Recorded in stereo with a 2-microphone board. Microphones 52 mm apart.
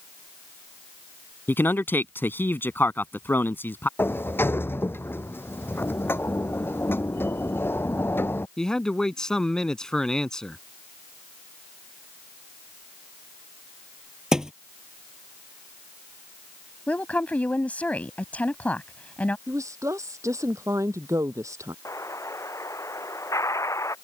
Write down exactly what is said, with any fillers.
He can undertake to heave Jakark off the throne and seize power. He had to wait some minutes for an answer. We will come for you in the Surrey at ten o'clock, and he was thus disinclined to go this time.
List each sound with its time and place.
1.5 s a man speaking: 45° left (ahead or behind)
4.0 s a sliding door: 45° left (ahead or behind)
8.6 s a man speaking: 10° left (ahead or behind)
14.3 s a thud: 10° right (ahead or behind)
16.9 s a woman speaking: 30° left (ahead or behind)
19.5 s a woman speaking: 85° right
21.9 s an explosion: 80° left